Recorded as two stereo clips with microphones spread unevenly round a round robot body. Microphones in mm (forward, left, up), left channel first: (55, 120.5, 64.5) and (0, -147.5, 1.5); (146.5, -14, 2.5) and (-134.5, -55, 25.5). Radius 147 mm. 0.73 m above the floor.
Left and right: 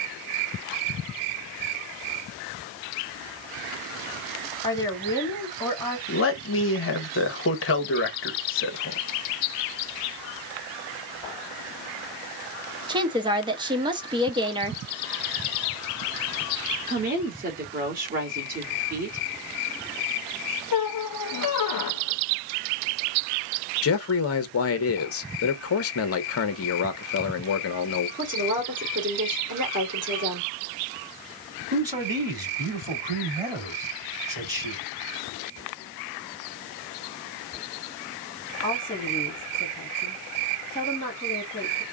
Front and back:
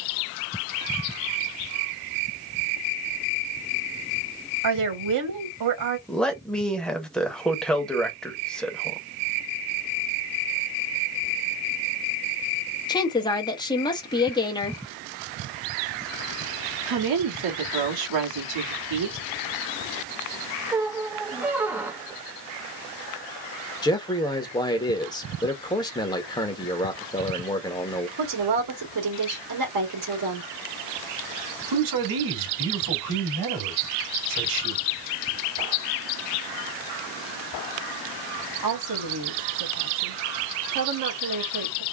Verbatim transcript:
Are there women or are... Let me have the hotel director, said Holmes. Chances are that she must be a gainer. Come in, said the Grosch, rising to her feet. Jeff realized why it is, but of course men like Carnegie or Rockefeller and Morgan all know. Put in a well-buttered pudding dish and let bake until done. Whose are these beautiful cream meadows? Said she. Also Louise, said Patsy. Tell them not to imitate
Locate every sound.
4.6 s a woman speaking: 165° left, 1.4 m
6.1 s a man speaking: 85° left, 0.9 m
12.9 s a woman speaking: 55° right, 1.0 m
16.9 s a woman speaking: 160° right, 1.7 m
20.7 s a squeak: 105° left, 0.6 m
23.8 s a man speaking: 65° left, 0.7 m
28.2 s a woman speaking: 155° right, 2 m
31.7 s a man speaking: 175° right, 2 m
38.6 s a woman speaking: 160° left, 1.4 m